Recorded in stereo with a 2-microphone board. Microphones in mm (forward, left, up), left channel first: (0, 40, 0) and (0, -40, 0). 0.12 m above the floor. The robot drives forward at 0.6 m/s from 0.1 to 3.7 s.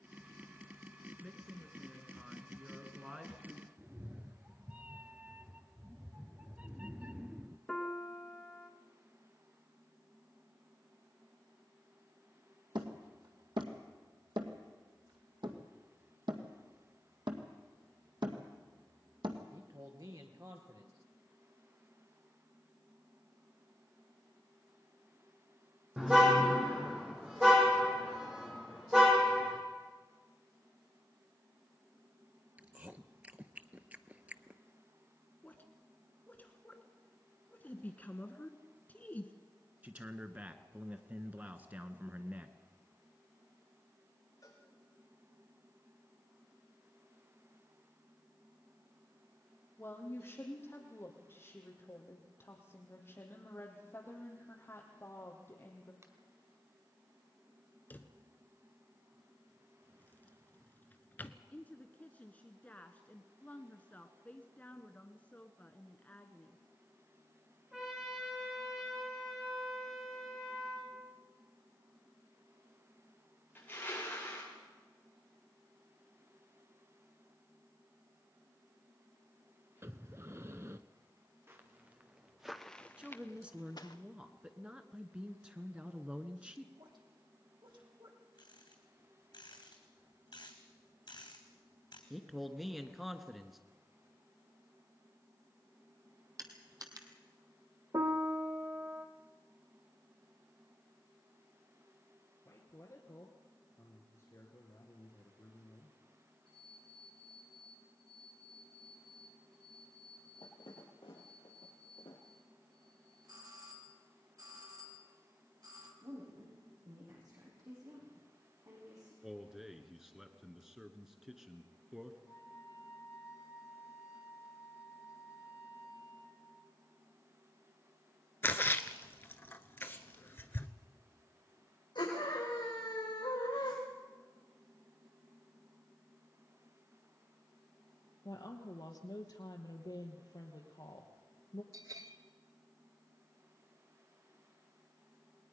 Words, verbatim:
Mixing with mankind, we are obliged to He told me in confidence. Become of her teeth. She turned her back, pulling a thin blouse down from her neck. Well, you shouldn't have looked, she retorted, tossing her chin, and the red feather in her hat bobbed angrily. Into the kitchen she dashed and flung herself face downward on the sofa in an agony. Children must learn to walk, but not by being turned out alone and cheap. What? What? What? He told me in confidence. Quite poetical. Um, the scarecrow rattling at a burning lamp. All day he slept in the servant's kitchen, for my uncle lost no time in obeying the friendly call.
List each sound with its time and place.
1.2 s a woman speaking: 5° right (ahead or behind), 1.7 m
3.8 s a cat meowing: 20° right (ahead or behind), 0.5 m
7.7 s a piano: 5° left (ahead or behind), 1.4 m
12.8 s hammering: 75° right (ahead or behind), 2 m
19.5 s a man speaking: 50° right (ahead or behind), 2.5 m
26.0 s a car horn: 10° right (ahead or behind), 3 m
32.6 s chewing: 20° right (ahead or behind), 0.7 m
35.4 s a woman speaking: 20° left (ahead or behind), 1.4 m
39.8 s a man speaking: 20° right (ahead or behind), 1.2 m
44.4 s a cowbell: 45° left (ahead or behind), 6.5 m
49.8 s a woman speaking: 30° left (ahead or behind), 3.5 m
56.0 s a finger snap: 40° right (ahead or behind), 2 m
57.9 s a drawer: 25° left (ahead or behind), 1.0 m
61.5 s a woman speaking: 20° left (ahead or behind), 1.2 m
67.7 s a trumpet: 5° right (ahead or behind), 9 m
73.5 s crushing: 25° left (ahead or behind), 8.5 m
79.8 s breathing: 35° right (ahead or behind), 0.6 m
81.5 s footsteps: 30° right (ahead or behind), 2 m; by 84.0 s 65° left (ahead or behind), 1.5 m
83.0 s a woman speaking: 15° right (ahead or behind), 1.2 m
86.8 s a woman speaking: 70° right (ahead or behind), 4.5 m
88.4 s a rattle: 70° left (ahead or behind), 2.5 m
92.1 s a man speaking: centre (ahead or behind), 1.2 m
96.4 s crushing: 50° right (ahead or behind), 1.7 m
97.9 s a piano: 45° right (ahead or behind), 1.6 m
102.5 s a man speaking: 40° left (ahead or behind), 2 m
106.5 s an alarm clock: 80° left, 6 m
113.3 s a doorbell: 55° right (ahead or behind), 3 m
116.0 s a woman speaking: 50° right (ahead or behind), 6.5 m
119.2 s a man speaking: 5° right (ahead or behind), 1.4 m
122.3 s a flute: 40° left (ahead or behind), 4.5 m
128.4 s a splash: 25° left (ahead or behind), 0.9 m
131.9 s a scream: 75° left (ahead or behind), 5.5 m
138.2 s a woman speaking: 55° left (ahead or behind), 2.5 m
141.7 s a bell: 50° right (ahead or behind), 1.2 m